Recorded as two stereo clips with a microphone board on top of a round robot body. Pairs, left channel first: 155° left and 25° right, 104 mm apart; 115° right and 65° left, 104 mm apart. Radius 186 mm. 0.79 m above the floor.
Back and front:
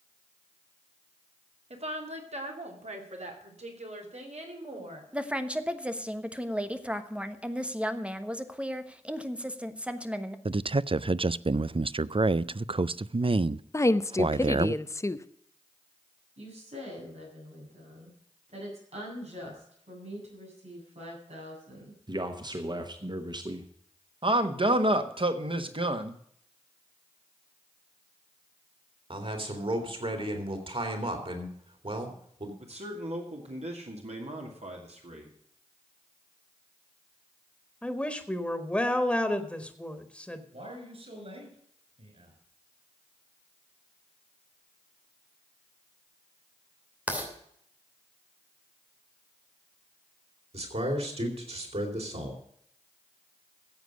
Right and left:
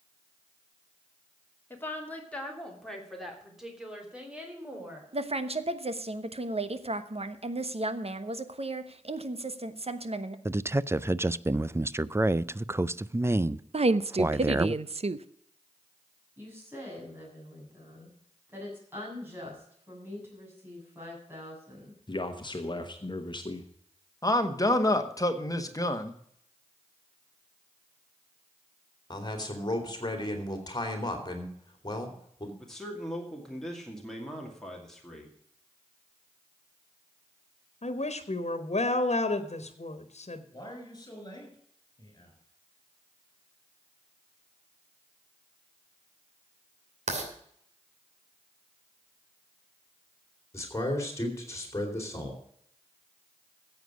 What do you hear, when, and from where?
1.7 s a woman speaking: 40° right, 3 m; by 5.1 s 5° right, 4.5 m
5.1 s a woman speaking: 55° left, 1.4 m
10.4 s a man speaking: 5° left, 0.6 m
13.7 s a woman speaking: 95° left, 0.8 m
16.4 s a woman speaking: 5° right, 8 m
22.1 s a man speaking: 70° right, 1.2 m
24.2 s a man speaking: 55° right, 1.7 m
29.1 s a man speaking: 60° right, 3 m
32.6 s a man speaking: 25° right, 2.5 m
37.8 s a woman speaking: 120° right, 1.4 m
40.5 s a man speaking: 55° right, 6 m
47.1 s writing: 55° left, 3 m
50.5 s a man speaking: 45° right, 4 m